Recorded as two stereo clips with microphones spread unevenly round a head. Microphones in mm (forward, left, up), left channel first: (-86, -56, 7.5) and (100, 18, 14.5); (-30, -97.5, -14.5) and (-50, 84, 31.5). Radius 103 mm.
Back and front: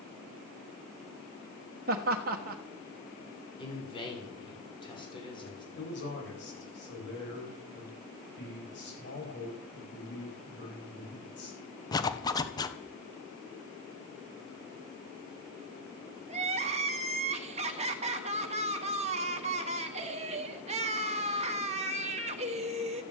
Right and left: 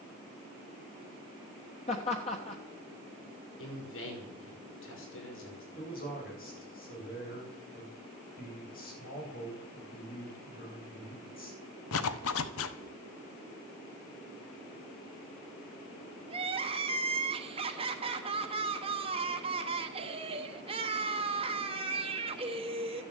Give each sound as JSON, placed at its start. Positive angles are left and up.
{"t": 1.9, "sound": "laughter", "azimuth_deg": -20, "distance_m": 1.2}
{"t": 3.6, "sound": "a man speaking", "azimuth_deg": -90, "distance_m": 6.5}
{"t": 5.8, "sound": "a man speaking", "azimuth_deg": -125, "distance_m": 8.5}
{"t": 11.9, "sound": "a zipper", "azimuth_deg": -85, "distance_m": 1.2}
{"t": 16.3, "sound": "crying", "azimuth_deg": 70, "distance_m": 1.4}